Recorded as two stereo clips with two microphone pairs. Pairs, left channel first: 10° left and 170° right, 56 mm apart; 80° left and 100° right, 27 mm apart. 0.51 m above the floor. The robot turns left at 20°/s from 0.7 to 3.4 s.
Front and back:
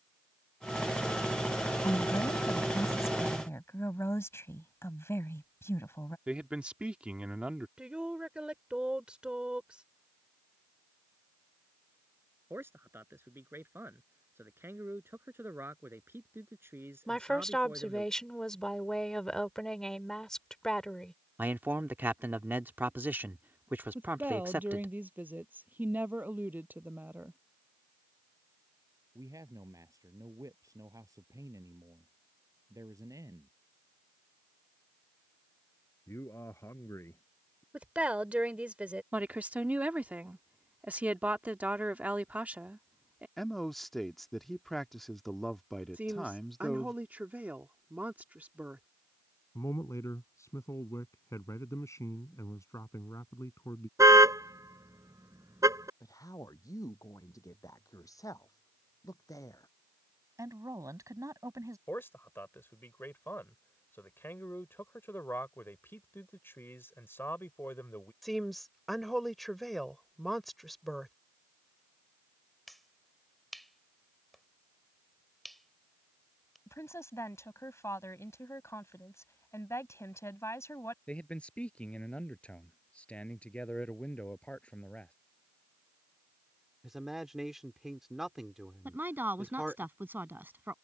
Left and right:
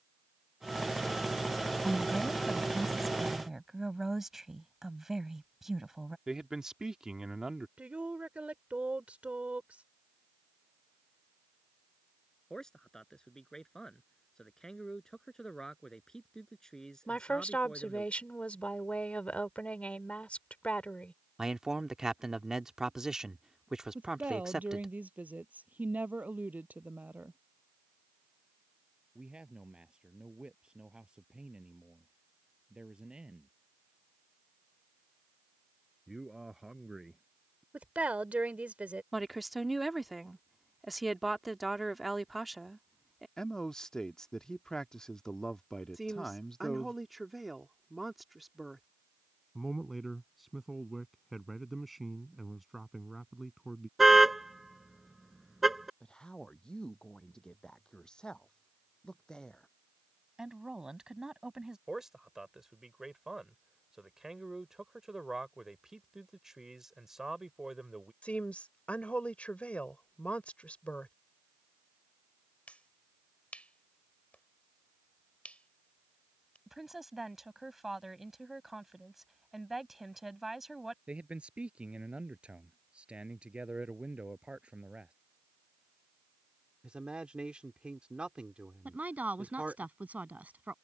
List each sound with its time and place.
1.8 s a woman speaking: 5° left; by 6.2 s 25° right
6.3 s a man speaking: 130° right
7.8 s a woman speaking: 100° right
12.5 s a man speaking: 145° left
17.1 s a woman speaking: 90° left
21.4 s a man speaking: 155° right
23.9 s a woman speaking: 110° right
29.1 s a man speaking: 155° right
36.1 s a man speaking: 20° right
37.7 s a woman speaking: 105° right
39.1 s a woman speaking: 170° left
43.4 s a man speaking: 100° left
45.9 s a woman speaking: 175° left
49.5 s a man speaking: 15° right
54.0 s a car horn: 175° left
56.0 s a woman speaking: 20° left
60.4 s a woman speaking: 165° right
61.9 s a man speaking: 30° right
68.2 s a woman speaking: 100° left
72.7 s a finger snap: 105° left
76.7 s a woman speaking: 20° right
81.1 s a man speaking: 55° right
86.8 s a man speaking: 85° right
88.8 s a woman speaking: 115° right